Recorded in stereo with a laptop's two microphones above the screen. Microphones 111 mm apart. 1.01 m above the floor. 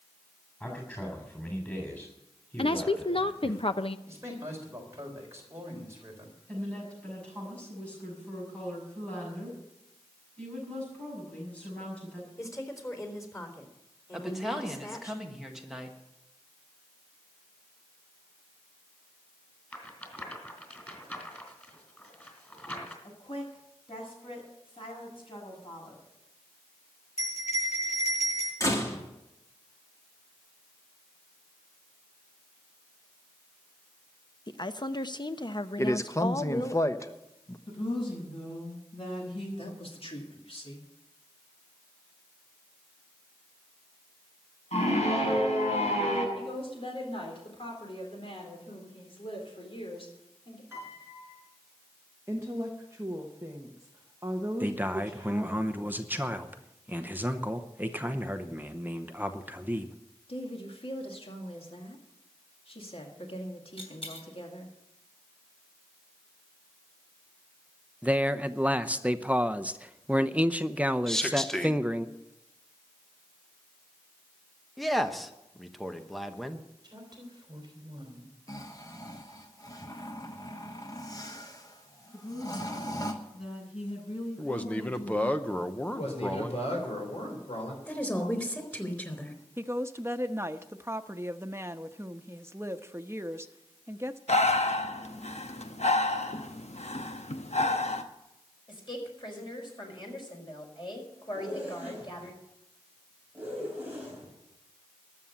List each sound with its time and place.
0.6 s a man speaking: 15° left (ahead or behind), 3 m
2.6 s a woman speaking: 55° left (ahead or behind), 0.8 m
4.1 s a man speaking: 25° right (ahead or behind), 3.5 m
6.5 s a woman speaking: 10° left (ahead or behind), 6 m
12.4 s a woman speaking: 30° left (ahead or behind), 3.5 m
14.1 s a woman speaking: 5° right (ahead or behind), 1.5 m
19.7 s a rattle: 15° left (ahead or behind), 3 m
23.0 s a woman speaking: 55° left (ahead or behind), 6.5 m
27.2 s a bell: 85° left, 7 m
28.6 s a door slam: 30° left (ahead or behind), 1.6 m
34.5 s a woman speaking: 40° left (ahead or behind), 0.8 m
35.8 s a man speaking: 30° left (ahead or behind), 0.9 m
37.7 s a woman speaking: 55° left (ahead or behind), 7 m
39.6 s a man speaking: 55° left (ahead or behind), 2.5 m
44.7 s a scream: 85° left, 7 m
46.4 s a woman speaking: 55° left (ahead or behind), 4 m
50.7 s a piano: 20° right (ahead or behind), 4.5 m
52.3 s a woman speaking: 25° right (ahead or behind), 1.0 m
54.6 s a man speaking: 15° right (ahead or behind), 0.9 m
60.3 s a woman speaking: 60° left (ahead or behind), 2 m
63.8 s a dropped coin: 60° left (ahead or behind), 3.5 m
68.0 s a man speaking: 10° right (ahead or behind), 0.6 m
71.1 s a man speaking: 5° left (ahead or behind), 0.8 m
74.8 s a man speaking: centre (ahead or behind), 0.8 m
76.8 s a woman speaking: 40° right (ahead or behind), 3.5 m
78.5 s snoring: 30° left (ahead or behind), 1.2 m
82.1 s a woman speaking: 60° left (ahead or behind), 7 m
84.4 s a man speaking: 10° left (ahead or behind), 0.7 m
85.9 s a man speaking: 70° left (ahead or behind), 4.5 m
87.9 s a woman speaking: 15° left (ahead or behind), 4 m
89.6 s a woman speaking: 20° right (ahead or behind), 0.9 m
94.3 s breathing: 80° left, 0.8 m
98.7 s a woman speaking: 45° left (ahead or behind), 5 m
101.3 s a zipper: 15° right (ahead or behind), 4.5 m